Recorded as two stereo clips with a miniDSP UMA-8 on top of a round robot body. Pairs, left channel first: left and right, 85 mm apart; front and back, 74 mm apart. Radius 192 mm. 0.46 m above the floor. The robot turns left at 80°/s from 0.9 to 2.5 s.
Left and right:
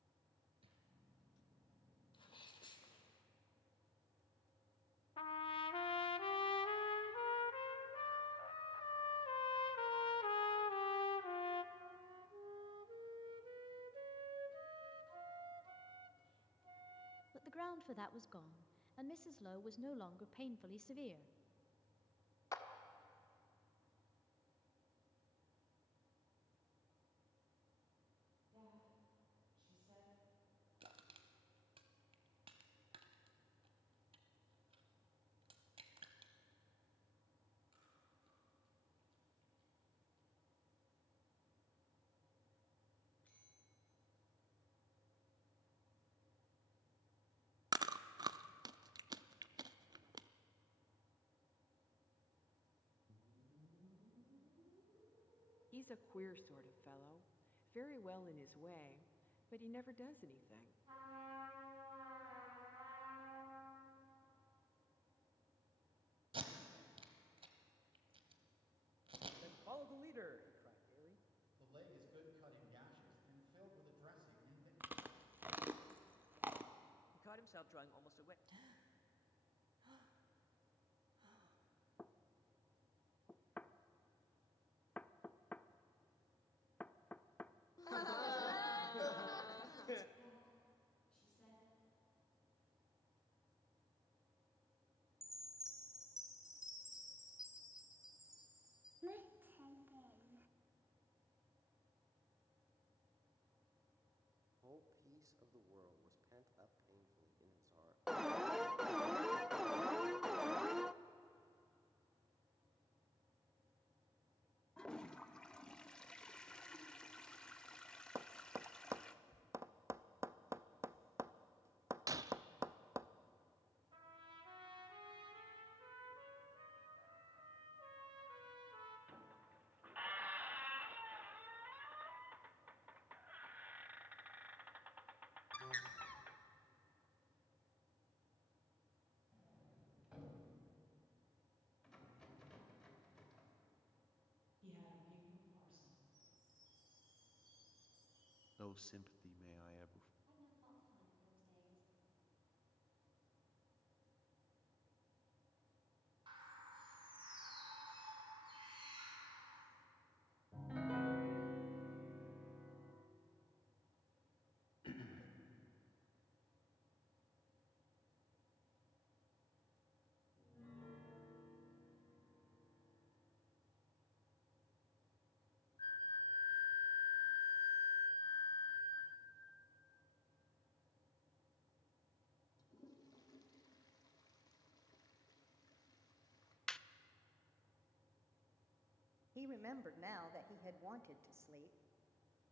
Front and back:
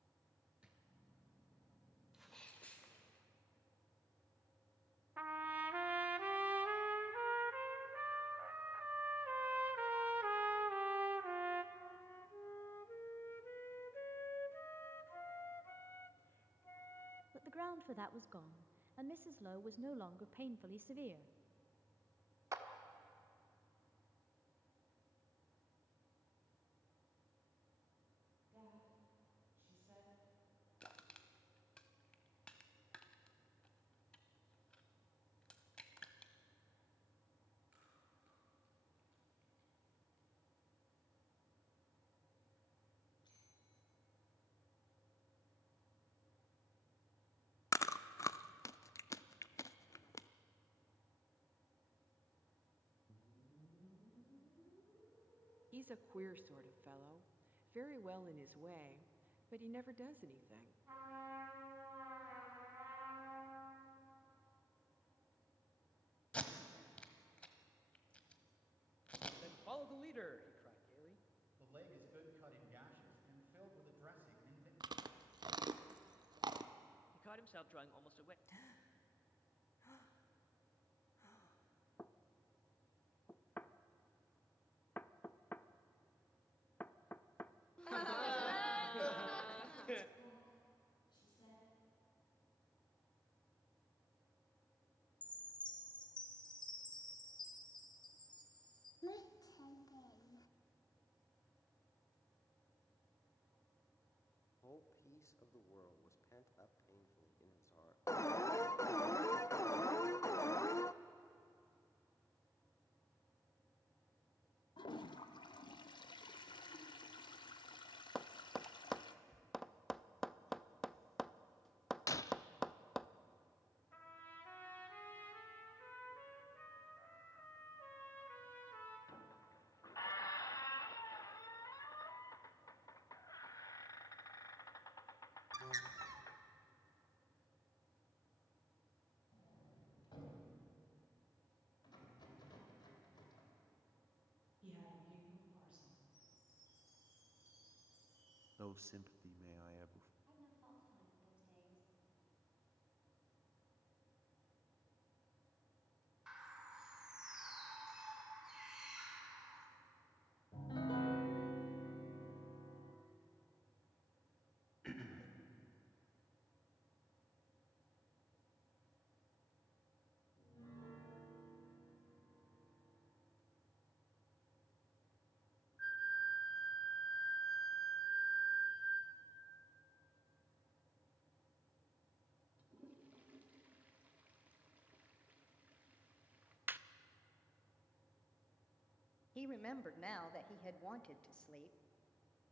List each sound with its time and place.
0.6 s a drawer: 105° right, 2.5 m
2.1 s a sneeze: 100° left, 3 m; by 3.2 s 70° left, 3 m
5.2 s a trumpet: 110° left, 0.6 m
11.7 s a flute: 60° right, 0.5 m
17.3 s a woman speaking: 165° left, 0.7 m
22.5 s a clap: 135° left, 1.4 m
28.5 s a woman speaking: 120° right, 5 m
30.8 s crushing: 75° right, 0.6 m
37.7 s chewing: 110° right, 6 m
43.2 s a bell: 15° left, 4.5 m
47.7 s chewing: 50° right, 0.5 m
53.1 s a whoosh: 70° right, 3 m
55.7 s a woman speaking: 140° left, 0.9 m
60.9 s a trumpet: 120° right, 7 m
66.3 s tape being pulled: 75° right, 1.5 m
69.4 s a man speaking: 80° right, 1.2 m
71.6 s a man speaking: 115° right, 3.5 m
74.8 s chewing: 160° right, 0.7 m
77.1 s a man speaking: 60° left, 0.9 m
78.5 s a gasp: 55° right, 1.2 m
82.0 s knocking: 35° left, 0.7 m
87.8 s laughter: 70° left, 0.9 m
90.2 s a woman speaking: 10° left, 10 m
95.2 s a chime: 5° right, 3 m
99.0 s a child speaking: 25° right, 1.1 m
104.6 s a man speaking: 45° right, 1.2 m
108.1 s an alarm: 10° right, 0.7 m
114.8 s a toilet flushing: 10° left, 0.6 m
118.2 s tapping: 80° right, 0.7 m
122.1 s breaking glass: 40° right, 0.6 m
123.9 s a trumpet: 65° right, 2.5 m
129.1 s a squeak: 25° right, 0.8 m
135.5 s a bird: 160° left, 1.5 m
139.3 s a sliding door: 10° right, 4 m
141.8 s a rattle: 10° left, 3.5 m
144.6 s a woman speaking: 105° right, 9.5 m
146.1 s a chime: 50° right, 10 m
148.6 s a man speaking: 165° left, 0.8 m
150.3 s a woman speaking: 105° right, 5.5 m
156.3 s a bird: 100° right, 3.5 m
160.5 s a piano: 15° right, 1.8 m
164.8 s throat clearing: 85° left, 2.5 m
170.3 s a piano: 20° left, 9 m
175.8 s a flute: 85° left, 0.8 m
182.6 s a toilet flushing: 115° left, 2 m
186.7 s laughter: 165° left, 0.8 m
189.3 s a woman speaking: 65° right, 1.3 m